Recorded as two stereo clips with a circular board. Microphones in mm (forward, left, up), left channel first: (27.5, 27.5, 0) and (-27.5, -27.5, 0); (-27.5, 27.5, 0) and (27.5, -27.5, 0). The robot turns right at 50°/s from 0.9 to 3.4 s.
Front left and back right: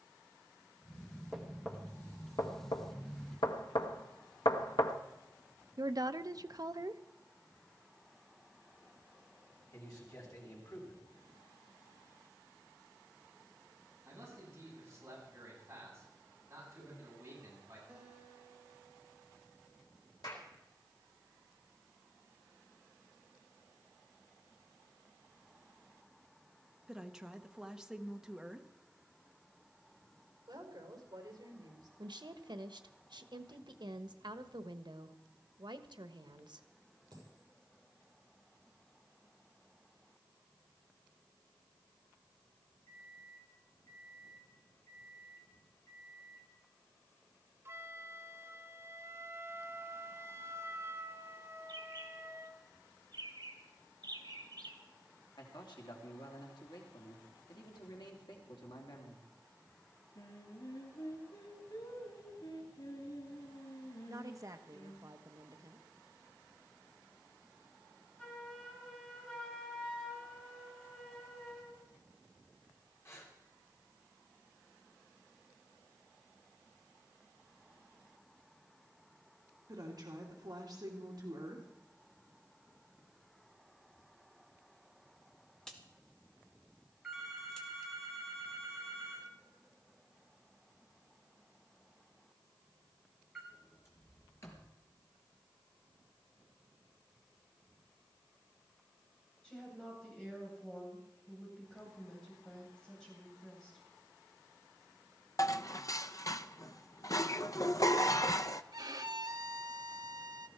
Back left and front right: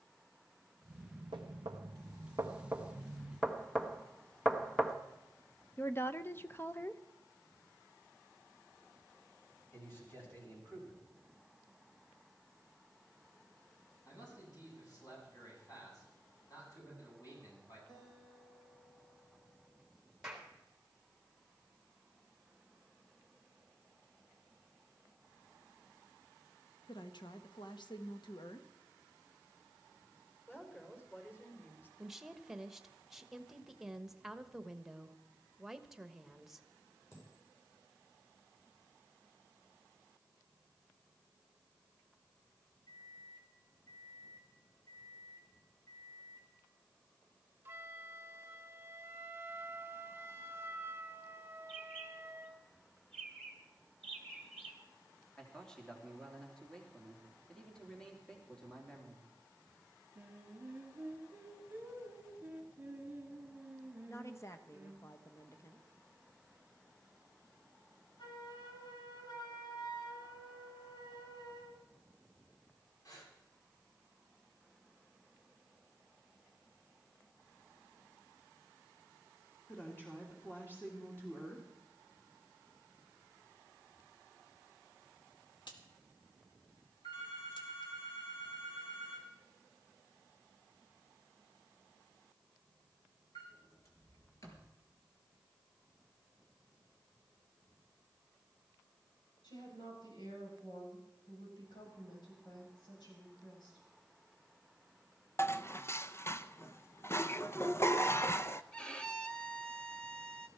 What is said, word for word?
Your daughter, did you call her? Can you suggest any improvement? I must indeed have slept very fast, not to have been awakened by... Could I try the flash signal to Earth? Well, girls, what is your news? When she had finished, she emptied the ends out of the window, wiped her hands, I thought she loved me well enough to wait for me, but even to remain faithful to my memory. Not exactly, replied the mendicant. Could I try the flash signal to Earth? She had not the air of one who would be complimented by such a request.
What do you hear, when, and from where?
1.3 s knocking: 50° right, 1.1 m; by 5.0 s 55° left, 1.1 m
5.8 s a woman speaking: 165° right, 0.7 m
9.7 s a man speaking: 80° left, 7.5 m
14.0 s a man speaking: 170° left, 9.5 m
17.9 s a guitar: 155° left, 5 m
20.2 s a clap: 35° left, 4 m
26.9 s a woman speaking: 145° left, 1.2 m
30.5 s a woman speaking: 160° right, 4.5 m
32.0 s a woman speaking: 130° right, 1.2 m
37.1 s a dropped coin: 170° right, 8 m
42.9 s a microwave: 95° left, 5 m
47.6 s a flute: 95° right, 1.2 m
51.7 s a bird: 150° right, 2.5 m
55.4 s a man speaking: 55° left, 3 m
60.1 s singing: 25° left, 3.5 m
64.1 s a woman speaking: 175° right, 1.2 m
68.2 s a flute: 125° left, 4 m
73.0 s breathing: 100° left, 3.5 m
79.7 s a woman speaking: 165° right, 3 m
85.7 s a crack: 130° left, 2 m
87.0 s a phone ringing: 140° left, 8 m
93.5 s a sliding door: 95° left, 4 m
99.4 s a woman speaking: 125° left, 8 m
105.4 s dishes clattering: 80° left, 0.5 m
108.7 s a violin: 150° right, 0.9 m